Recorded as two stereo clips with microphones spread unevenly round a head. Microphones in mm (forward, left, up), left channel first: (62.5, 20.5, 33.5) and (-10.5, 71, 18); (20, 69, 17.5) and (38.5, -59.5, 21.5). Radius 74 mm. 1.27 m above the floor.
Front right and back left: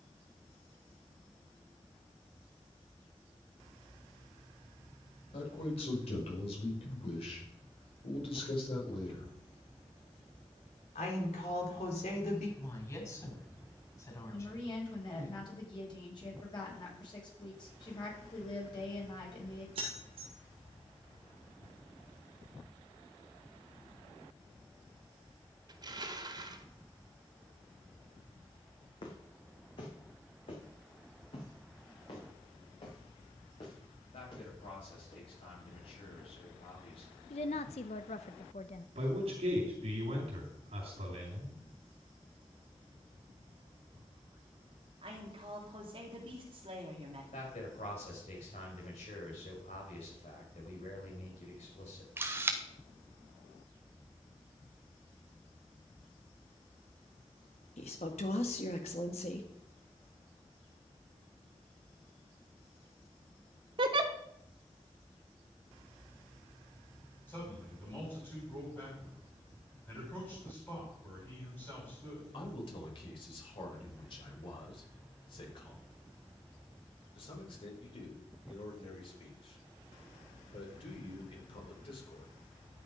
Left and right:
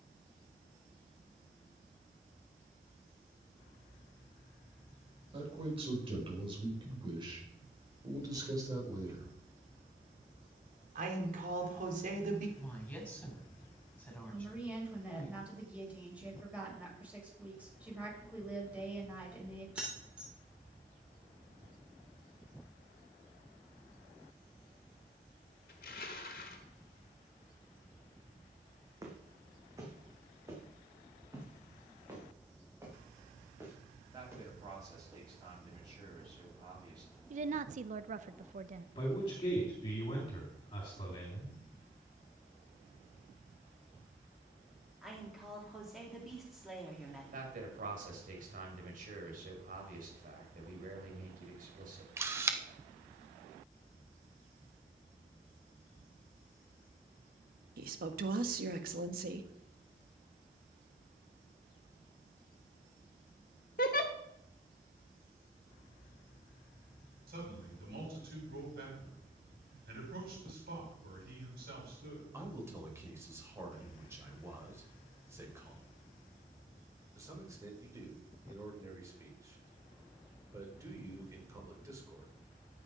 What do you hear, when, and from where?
5.3 s a man speaking: 40° right, 6 m; by 9.4 s 15° right, 5 m
10.9 s a man speaking: 60° right, 3.5 m
12.6 s a woman speaking: 15° left, 8 m
14.3 s a woman speaking: 5° right, 7 m
19.8 s keys jangling: 165° right, 2.5 m
25.7 s crushing: 105° left, 1.6 m
29.0 s footsteps: 20° right, 3 m; by 35.1 s 10° right, 7.5 m
34.1 s a man speaking: 25° right, 9 m
37.3 s a woman speaking: 55° right, 0.7 m
39.0 s a man speaking: 160° left, 4 m
45.0 s a man speaking: 170° right, 3 m
47.3 s a man speaking: 60° right, 5.5 m
52.2 s a camera shutter: 155° right, 0.9 m
57.8 s a woman speaking: 75° right, 1.6 m
63.8 s a giggle: 120° left, 1.3 m
67.3 s a man speaking: 110° right, 7 m
72.3 s a man speaking: 15° right, 4.5 m
77.2 s a man speaking: 15° right, 5 m